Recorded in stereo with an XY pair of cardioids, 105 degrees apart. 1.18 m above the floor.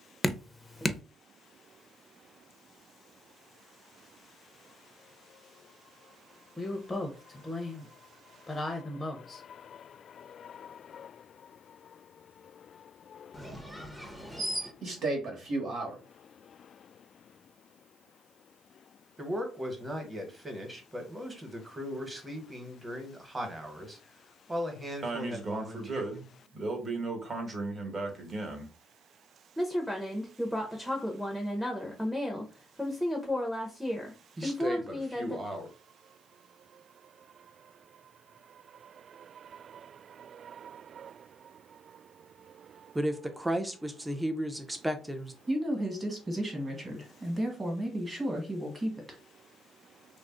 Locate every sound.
0.2 s dripping: straight ahead, 0.7 m
6.6 s a woman speaking: 15° left, 0.7 m
13.3 s a squeak: 5° right, 0.7 m
14.8 s a man speaking: 60° right, 1.2 m
19.2 s a man speaking: 20° right, 1.2 m
25.0 s a man speaking: 35° right, 1.2 m
29.6 s a woman speaking: straight ahead, 0.7 m
34.4 s a man speaking: 20° right, 1.1 m
43.0 s a woman speaking: 5° right, 0.5 m
45.5 s a woman speaking: 20° right, 1.3 m